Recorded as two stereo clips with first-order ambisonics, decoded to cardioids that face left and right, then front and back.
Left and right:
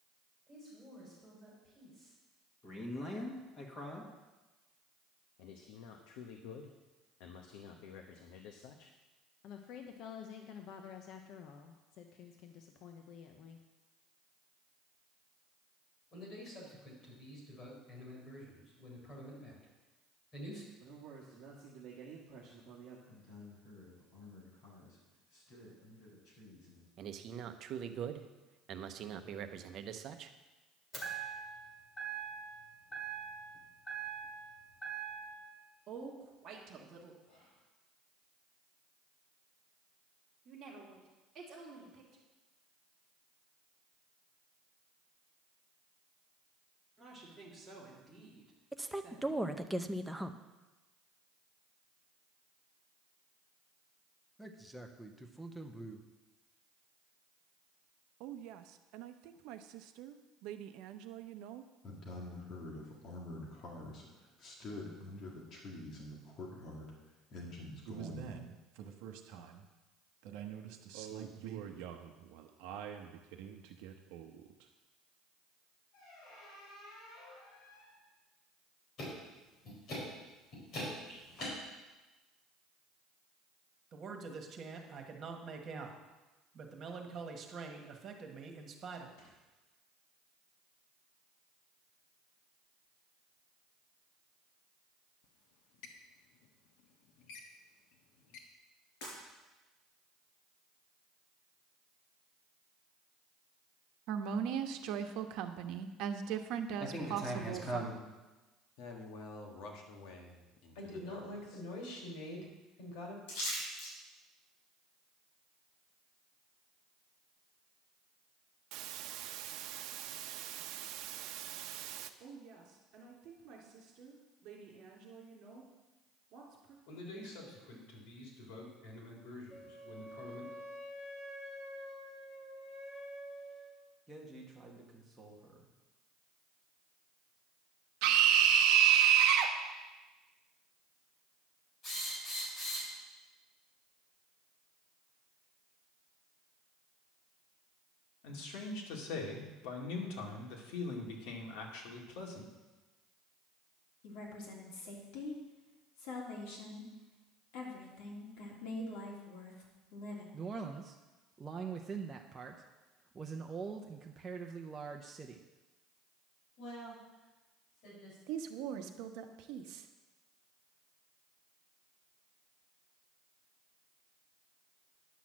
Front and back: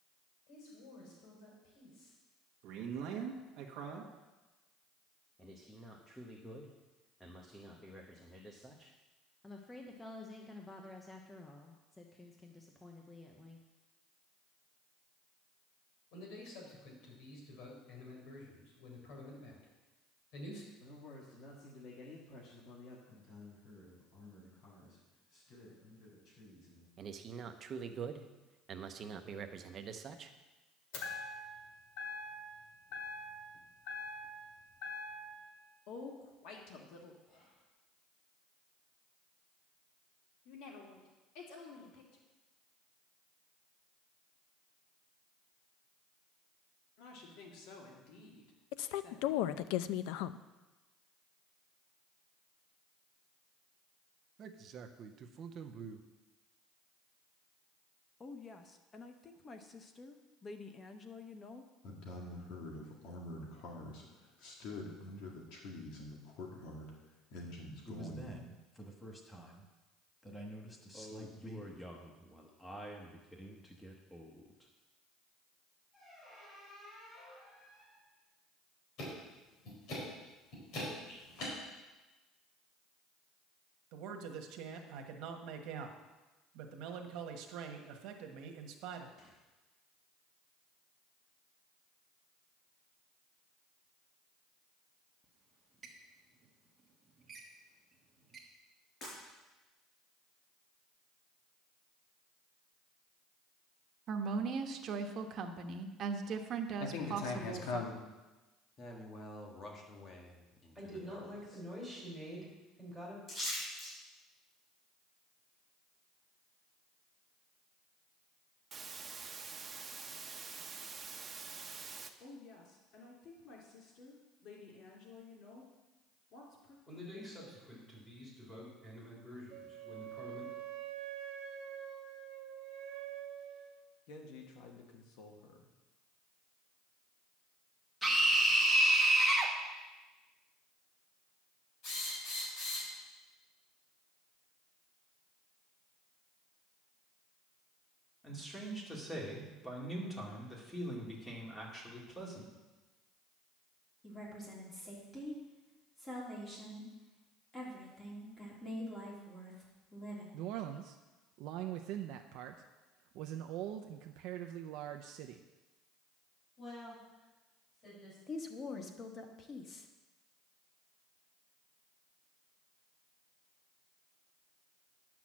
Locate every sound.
0.5 s a woman speaking: straight ahead, 4.5 m
2.6 s a man speaking: 155° left, 1.3 m
5.4 s a man speaking: 85° left, 0.9 m
9.4 s a woman speaking: 80° left, 0.8 m
16.1 s a man speaking: 25° left, 3.5 m
20.8 s a man speaking: 45° right, 1.6 m
23.1 s a man speaking: 45° left, 6 m
27.0 s a man speaking: 130° right, 0.8 m
30.9 s a chime: 15° left, 2.5 m
35.9 s a woman speaking: 25° right, 1.5 m
37.2 s whispering: 55° left, 3.5 m
40.5 s a woman speaking: 25° right, 3 m
47.0 s a woman speaking: straight ahead, 2.5 m
48.7 s a woman speaking: straight ahead, 0.5 m
54.4 s a man speaking: 175° left, 0.7 m
58.2 s a woman speaking: 70° right, 0.8 m
61.8 s a man speaking: 35° left, 2 m
67.9 s a man speaking: 80° right, 1.5 m
70.9 s a man speaking: 85° right, 0.8 m
75.9 s a squeak: 80° left, 5 m
79.0 s ticking: 40° left, 4.5 m
83.9 s a man speaking: 150° right, 1.4 m
89.2 s snoring: 60° left, 4.5 m
95.2 s a squeak: 110° left, 1.3 m
99.0 s breaking glass: 60° left, 6 m
104.1 s a woman speaking: 125° right, 0.9 m
106.8 s a man speaking: 10° left, 2 m
108.8 s a man speaking: 65° left, 1.8 m
110.8 s a woman speaking: 80° left, 4 m
113.3 s a splash: 75° left, 6.5 m
118.7 s a hiss: 110° right, 0.6 m
122.2 s a woman speaking: 50° right, 3 m
126.9 s a man speaking: 75° left, 3.5 m
129.5 s a flute: 145° left, 1.4 m
134.1 s a man speaking: 5° right, 1.9 m
138.0 s a scream: 85° right, 0.8 m
141.8 s a drill: 35° left, 5.5 m
148.2 s a man speaking: 85° left, 2 m
154.0 s a woman speaking: 75° left, 3 m
160.3 s a man speaking: 165° right, 0.5 m
166.6 s a woman speaking: 60° left, 6.5 m
168.3 s a woman speaking: 65° right, 1.1 m